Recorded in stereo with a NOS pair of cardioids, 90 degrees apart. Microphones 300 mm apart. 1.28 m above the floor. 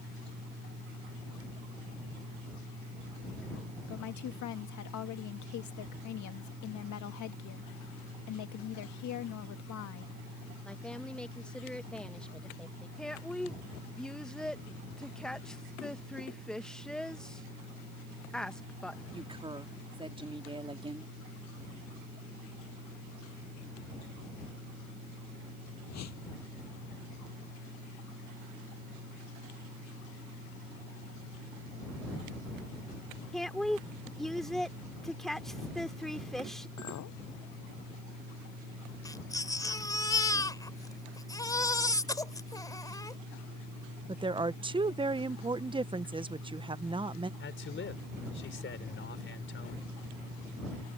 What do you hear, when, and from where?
3.9 s a woman speaking: 70° left
10.7 s a woman speaking: 5° left
13.0 s a woman speaking: straight ahead
19.1 s a woman speaking: 20° right
25.9 s a whoosh: 60° left
33.3 s a woman speaking: straight ahead
36.8 s a clink: 70° left
39.0 s a baby crying: 10° left
44.1 s a woman speaking: 15° right
47.4 s a man speaking: 40° left